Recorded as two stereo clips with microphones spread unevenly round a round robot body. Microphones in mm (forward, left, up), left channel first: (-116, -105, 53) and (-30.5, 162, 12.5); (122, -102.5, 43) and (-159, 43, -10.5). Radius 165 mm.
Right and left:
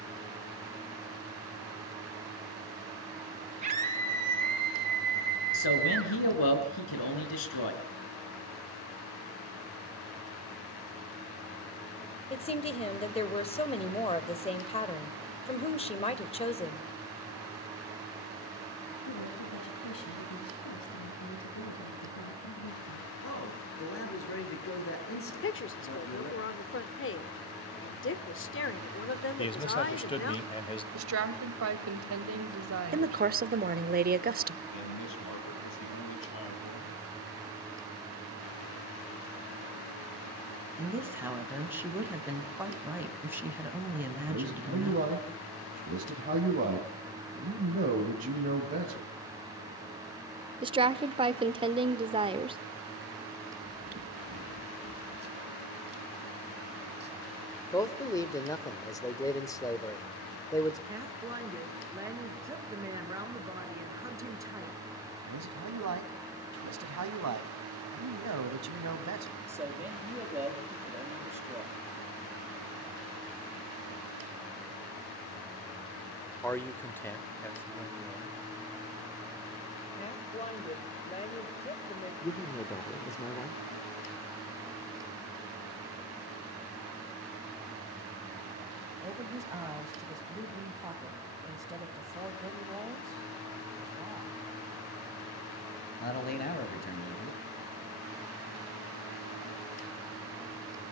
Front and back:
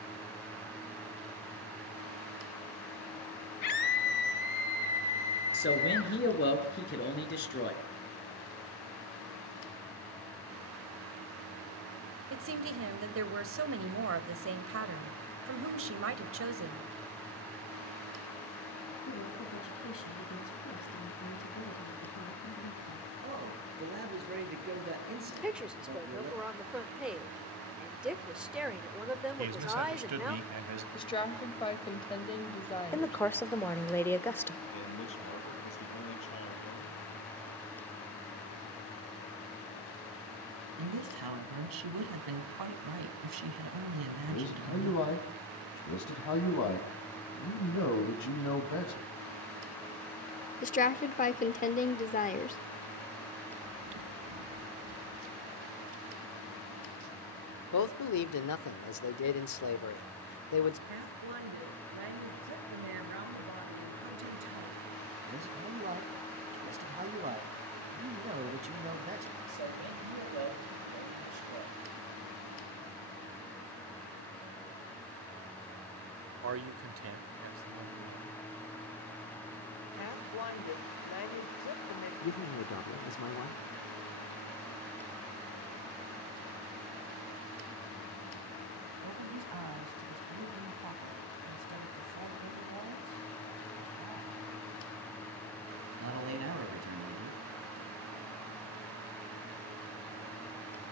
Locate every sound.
3.6 s a scream: 5° left, 3.5 m; by 6.1 s 20° left, 5 m
5.5 s a man speaking: 85° right, 5.5 m
12.3 s a woman speaking: straight behind, 2.5 m
19.1 s a woman speaking: 80° right, 5 m
23.2 s a man speaking: 150° right, 6.5 m
25.3 s a woman speaking: 135° right, 1.7 m
29.4 s a man speaking: 175° left, 1.9 m
30.9 s a woman speaking: 50° left, 2 m
32.9 s a woman speaking: 65° left, 1.1 m
34.7 s a man speaking: 75° right, 9 m
40.8 s a woman speaking: 155° left, 3 m
44.3 s a man speaking: 10° left, 3.5 m
50.6 s a woman speaking: 35° left, 0.8 m
53.6 s chewing: 125° left, 4 m
57.7 s a man speaking: 25° right, 1.3 m
60.9 s a woman speaking: 150° left, 6.5 m
65.3 s a man speaking: 85° left, 2.5 m
69.5 s a man speaking: 155° left, 8 m
76.4 s a man speaking: 165° left, 1.2 m
80.0 s a woman speaking: 35° right, 1.8 m
82.2 s a man speaking: 25° right, 0.9 m
89.0 s a woman speaking: 145° left, 3 m
96.0 s a man speaking: 165° right, 3 m